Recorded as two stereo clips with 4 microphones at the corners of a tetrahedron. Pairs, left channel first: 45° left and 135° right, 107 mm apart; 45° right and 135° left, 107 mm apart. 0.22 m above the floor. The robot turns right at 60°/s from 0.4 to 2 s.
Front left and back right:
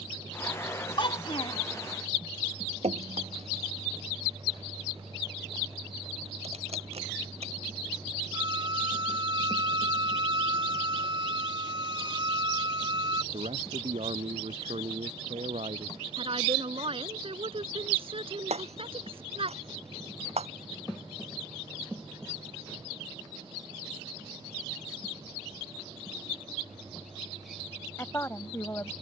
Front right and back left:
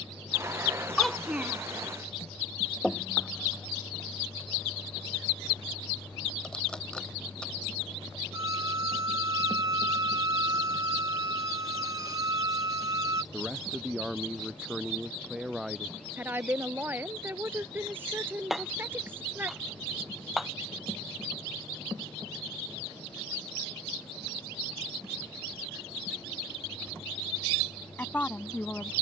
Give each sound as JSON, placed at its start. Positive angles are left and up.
{"t": 1.0, "sound": "a child speaking", "azimuth_deg": 35}
{"t": 2.8, "sound": "dripping", "azimuth_deg": -125}
{"t": 8.3, "sound": "a violin", "azimuth_deg": -175}
{"t": 13.3, "sound": "a man speaking", "azimuth_deg": -140}
{"t": 16.2, "sound": "a woman speaking", "azimuth_deg": -155}
{"t": 18.5, "sound": "hammering", "azimuth_deg": -135}
{"t": 28.0, "sound": "a woman speaking", "azimuth_deg": 5}